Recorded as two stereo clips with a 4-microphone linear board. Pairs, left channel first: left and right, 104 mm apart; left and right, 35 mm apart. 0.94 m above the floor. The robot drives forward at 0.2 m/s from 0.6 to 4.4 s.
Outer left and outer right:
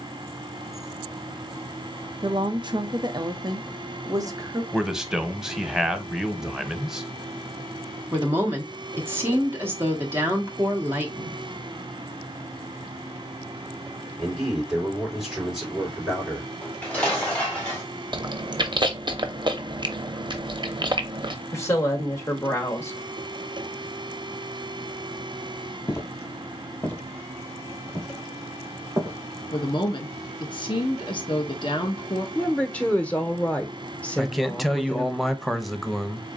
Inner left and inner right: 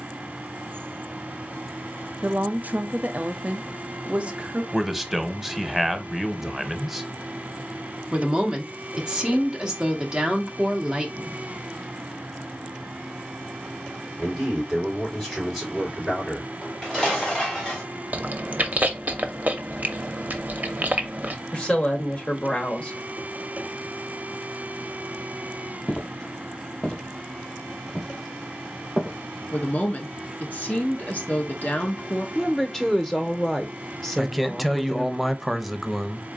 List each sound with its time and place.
2.2 s a woman speaking: 50° right (ahead or behind), 0.5 m; by 4.6 s 35° right (ahead or behind), 0.7 m
4.7 s a man speaking: 5° right (ahead or behind), 0.6 m
8.1 s a woman speaking: 20° right (ahead or behind), 1.1 m
14.2 s a man speaking: 5° right (ahead or behind), 3.5 m
16.6 s dishes clattering: 10° left (ahead or behind), 1.8 m
18.1 s chewing: 45° right (ahead or behind), 0.6 m
21.5 s a woman speaking: 25° left (ahead or behind), 1.2 m
25.9 s footsteps: 30° left (ahead or behind), 1.1 m; by 29.2 s centre (ahead or behind), 2 m
29.5 s a woman speaking: 45° left (ahead or behind), 1.1 m
32.4 s a woman speaking: 15° left (ahead or behind), 0.5 m
34.2 s a man speaking: centre (ahead or behind), 0.6 m